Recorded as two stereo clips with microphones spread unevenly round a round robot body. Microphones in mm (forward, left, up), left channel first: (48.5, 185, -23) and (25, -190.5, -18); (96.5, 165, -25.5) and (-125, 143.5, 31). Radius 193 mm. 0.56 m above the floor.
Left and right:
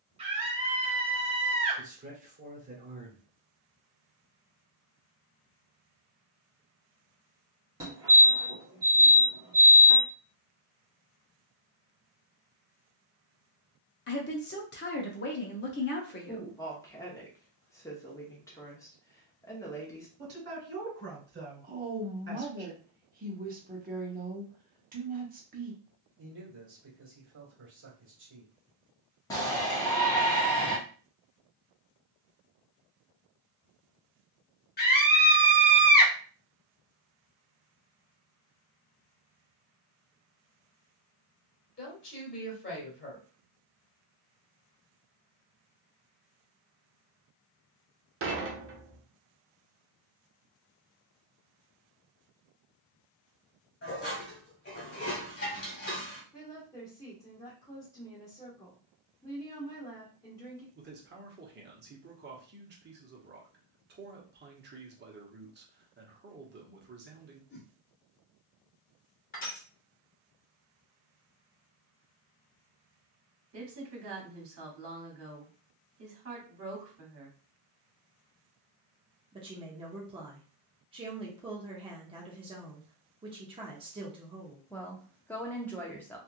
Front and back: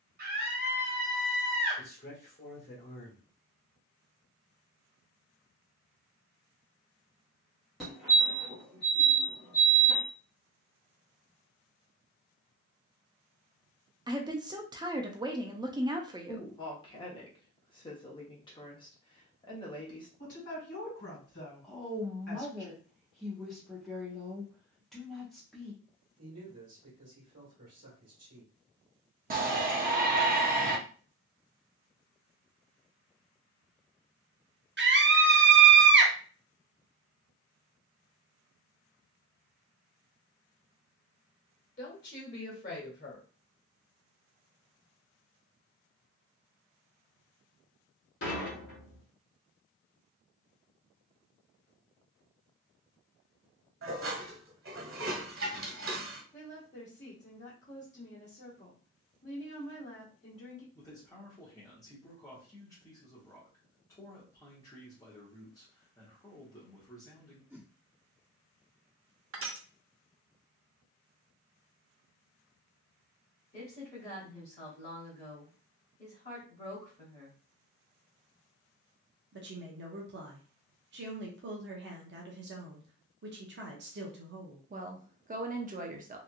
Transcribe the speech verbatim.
and stretch forth an arm. I have been so tired of waiting and looking out for you. Oh, organic, says the leaving tourist. And the ladies, what about your grub, though? Oh, mother, he whispered very low. Do not speak. He knew this because he felt her suck his cheek. Don't you be afraid of her. They left their seats and got close to me in a circle, leaning on my lap and drinking. With his powerful hands, he broke off huge pieces of rock, tore up pine trees by their roots, and hurled them with resounding... Bibbs had forgotten himself long ago. His heart broke for her. But she made no reply. She only pulled her hand out of his own, which he tried still to hold. Well, go and enjoy yourself.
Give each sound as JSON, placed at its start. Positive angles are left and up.
{"t": 0.2, "sound": "a scream", "azimuth_deg": -155, "distance_m": 0.8}
{"t": 1.8, "sound": "a man speaking", "azimuth_deg": -30, "distance_m": 1.6}
{"t": 7.8, "sound": "a fire alarm", "azimuth_deg": -30, "distance_m": 1.5}
{"t": 14.1, "sound": "a woman speaking", "azimuth_deg": 105, "distance_m": 0.6}
{"t": 16.3, "sound": "a woman speaking", "azimuth_deg": 10, "distance_m": 1.1}
{"t": 20.2, "sound": "a woman speaking", "azimuth_deg": -35, "distance_m": 1.8}
{"t": 21.6, "sound": "a woman speaking", "azimuth_deg": -50, "distance_m": 0.7}
{"t": 26.2, "sound": "a man speaking", "azimuth_deg": -135, "distance_m": 1.3}
{"t": 29.3, "sound": "a shout", "azimuth_deg": 155, "distance_m": 0.7}
{"t": 34.8, "sound": "a scream", "azimuth_deg": 145, "distance_m": 1.0}
{"t": 41.8, "sound": "a woman speaking", "azimuth_deg": 30, "distance_m": 1.6}
{"t": 48.2, "sound": "dishes clattering", "azimuth_deg": -40, "distance_m": 1.0}
{"t": 53.8, "sound": "dishes clattering", "azimuth_deg": 150, "distance_m": 1.5}
{"t": 56.3, "sound": "a woman speaking", "azimuth_deg": 10, "distance_m": 1.4}
{"t": 60.8, "sound": "a man speaking", "azimuth_deg": -45, "distance_m": 1.0}
{"t": 67.5, "sound": "a whoosh", "azimuth_deg": 80, "distance_m": 1.1}
{"t": 69.3, "sound": "crushing", "azimuth_deg": 155, "distance_m": 0.8}
{"t": 73.5, "sound": "a woman speaking", "azimuth_deg": -45, "distance_m": 1.5}
{"t": 79.3, "sound": "a woman speaking", "azimuth_deg": -160, "distance_m": 0.7}
{"t": 84.7, "sound": "a woman speaking", "azimuth_deg": 160, "distance_m": 0.6}